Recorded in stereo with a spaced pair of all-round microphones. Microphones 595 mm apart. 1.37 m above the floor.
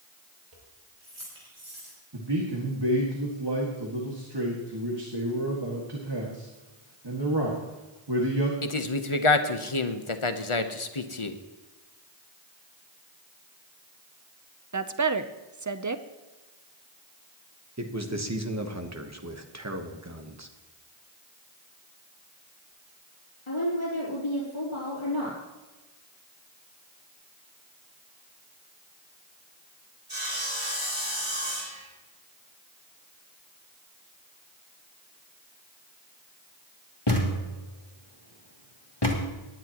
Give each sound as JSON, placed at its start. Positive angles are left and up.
{"t": 0.5, "sound": "keys jangling", "side_deg": -85, "distance_m": 4.5}
{"t": 2.1, "sound": "a man speaking", "side_deg": -40, "distance_m": 2.0}
{"t": 8.6, "sound": "a man speaking", "side_deg": 55, "distance_m": 1.1}
{"t": 14.7, "sound": "a woman speaking", "side_deg": -30, "distance_m": 0.7}
{"t": 17.8, "sound": "a man speaking", "side_deg": -25, "distance_m": 1.2}
{"t": 23.5, "sound": "a woman speaking", "side_deg": 55, "distance_m": 3.5}
{"t": 30.1, "sound": "sawing", "side_deg": -15, "distance_m": 4.5}
{"t": 37.1, "sound": "a thud", "side_deg": 40, "distance_m": 2.0}